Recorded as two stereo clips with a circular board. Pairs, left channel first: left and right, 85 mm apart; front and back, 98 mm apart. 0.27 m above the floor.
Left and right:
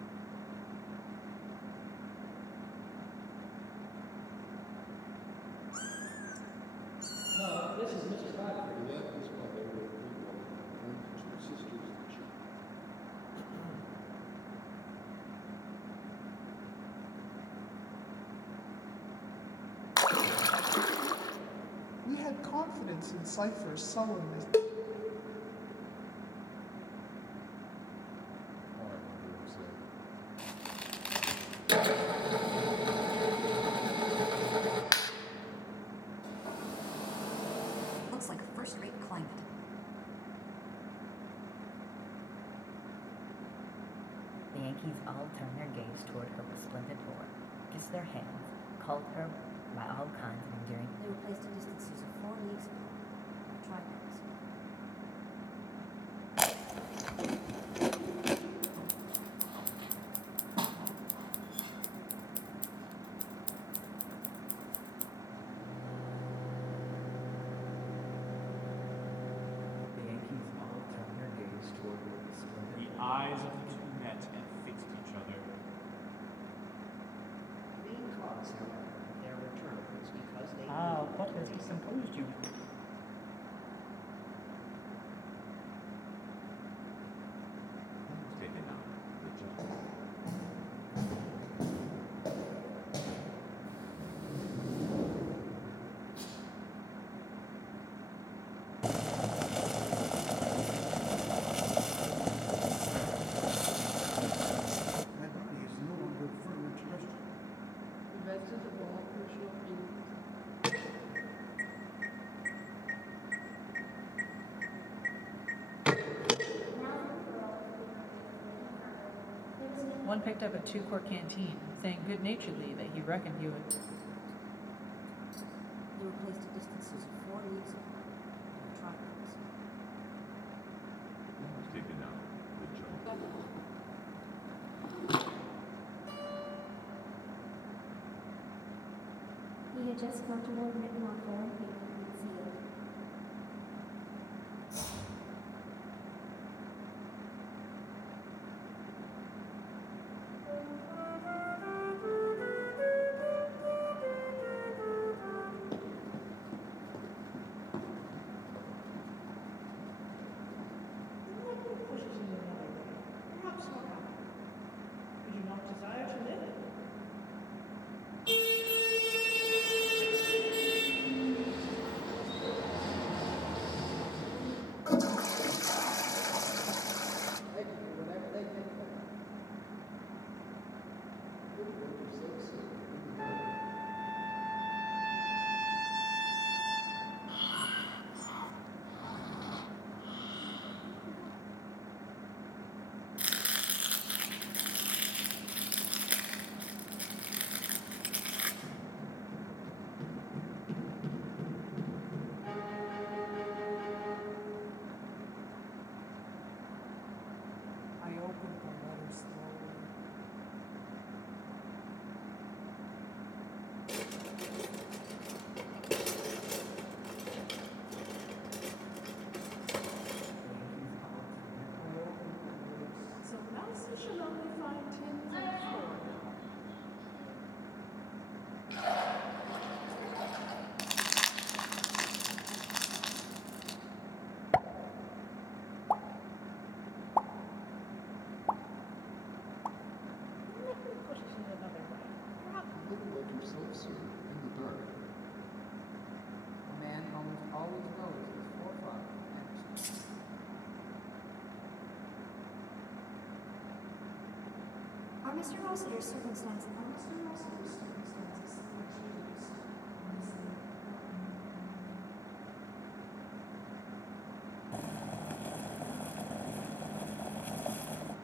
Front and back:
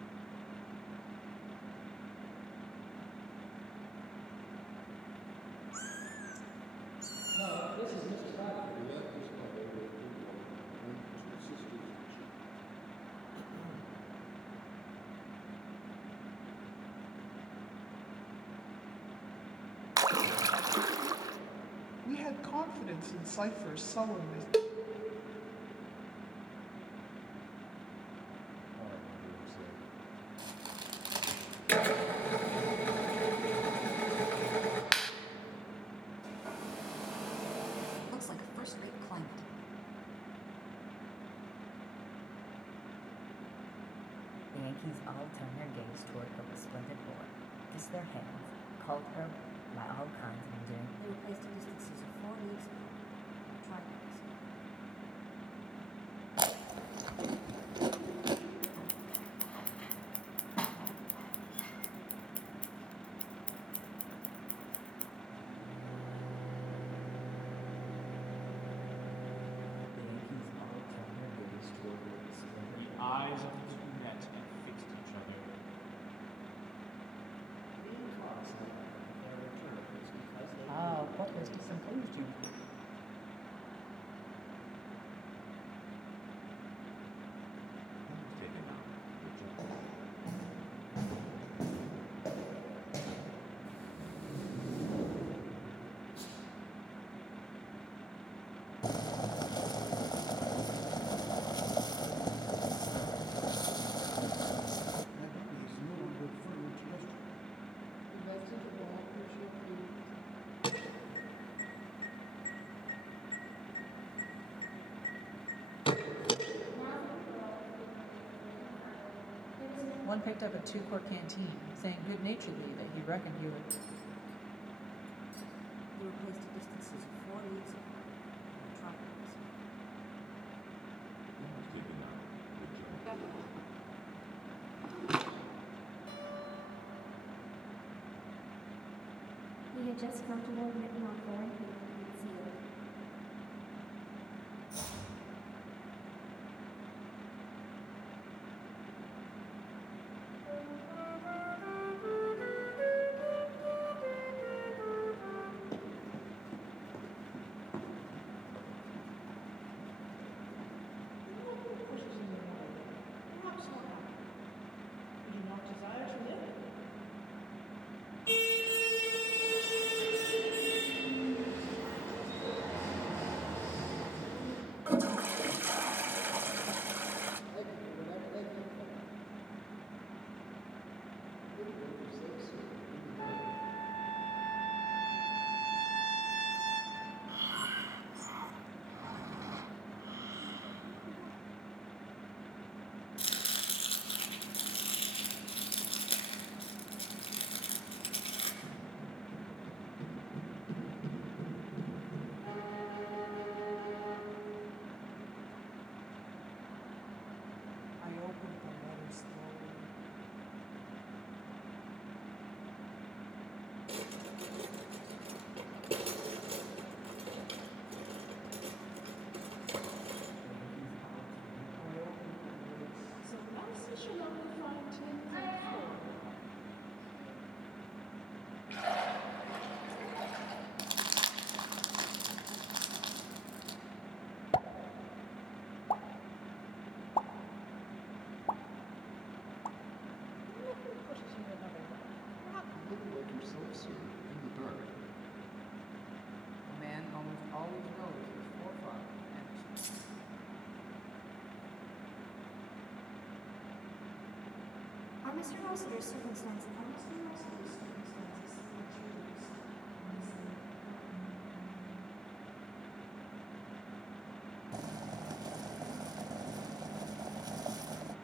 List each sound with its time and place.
5.7 s a cat meowing: 60° left, 1.7 m; by 7.8 s 45° left, 3 m
7.3 s a man speaking: 20° right, 6 m
8.8 s a man speaking: 10° left, 5.5 m
13.3 s throat clearing: 130° left, 3 m
20.0 s a splash: 130° left, 0.7 m
22.1 s a woman speaking: 75° left, 1.5 m
24.5 s a cowbell: 85° left, 0.7 m
28.8 s a man speaking: 150° right, 1.7 m
30.4 s a crack: 160° left, 1.5 m
31.7 s a drill: 70° right, 3 m
34.9 s a clap: 80° left, 1.0 m
36.2 s a hair dryer: 85° left, 8 m
38.1 s a woman speaking: 35° left, 1.7 m
44.5 s a man speaking: 35° left, 1.2 m
51.0 s a woman speaking: 50° right, 2.5 m
56.4 s chewing: 175° right, 0.7 m
58.6 s scissors: 80° right, 0.5 m
65.3 s a microwave: 70° left, 6 m
70.0 s a man speaking: 20° right, 6 m
72.8 s a man speaking: 40° right, 2.5 m
77.8 s a man speaking: 10° right, 6 m
80.7 s a man speaking: 145° left, 1.4 m
82.4 s a clink: 30° right, 3.5 m
88.0 s a man speaking: 130° left, 2.5 m
89.6 s footsteps: 45° left, 9 m; by 93.2 s 55° left, 9.5 m
93.7 s tape being pulled: 15° left, 8 m
98.8 s boiling: 10° right, 0.5 m
105.2 s a man speaking: 30° right, 4.5 m
108.1 s a woman speaking: 15° right, 4 m
110.6 s an alarm: 15° right, 1.3 m
116.7 s a woman speaking: 30° left, 9.5 m
120.0 s a woman speaking: 35° left, 1.2 m
123.7 s tapping: 115° right, 3.5 m
126.0 s a woman speaking: 55° right, 2 m
131.4 s a man speaking: 160° left, 2.5 m
133.1 s a drawer: 95° left, 0.8 m
136.1 s a guitar: 30° left, 6.5 m
139.7 s a woman speaking: 70° right, 2.5 m
144.7 s chopping: 45° left, 7 m
150.5 s a flute: 110° right, 1.7 m
155.7 s running footsteps: 55° left, 3.5 m; by 161.1 s 70° left, 9.5 m
161.3 s a woman speaking: 30° left, 6.5 m
168.3 s a car horn: 65° left, 5 m
174.9 s a toilet flushing: 115° left, 0.6 m
177.5 s a man speaking: 30° right, 7 m
181.4 s a man speaking: 35° left, 9 m
183.2 s a trumpet: 5° right, 10 m
187.3 s breathing: 120° left, 0.6 m
193.2 s chopping: 20° right, 1.5 m
198.6 s footsteps: 5° right, 10 m; by 202.3 s 5° left, 9.5 m
202.4 s a violin: 5° right, 9 m
208.0 s a woman speaking: 140° right, 1.3 m
213.9 s a drawer: 175° left, 2.5 m
220.4 s a man speaking: 25° left, 9.5 m
221.8 s a woman speaking: 95° left, 5.5 m
223.2 s a woman speaking: 30° left, 4 m
225.3 s a child speaking: 120° left, 4 m
228.7 s a splash: 70° left, 6 m
230.8 s crumpling: 175° left, 1.0 m
234.5 s a pop: 15° left, 0.5 m
240.5 s a woman speaking: 65° left, 0.9 m
242.7 s a man speaking: 85° left, 2 m
246.7 s a man speaking: 85° left, 1.7 m
249.8 s a dropped coin: 25° right, 4.5 m
255.2 s a woman speaking: 50° right, 3 m
256.8 s a woman speaking: 50° left, 9.5 m
259.9 s a phone buzzing: 95° left, 7 m
264.7 s boiling: 150° left, 0.8 m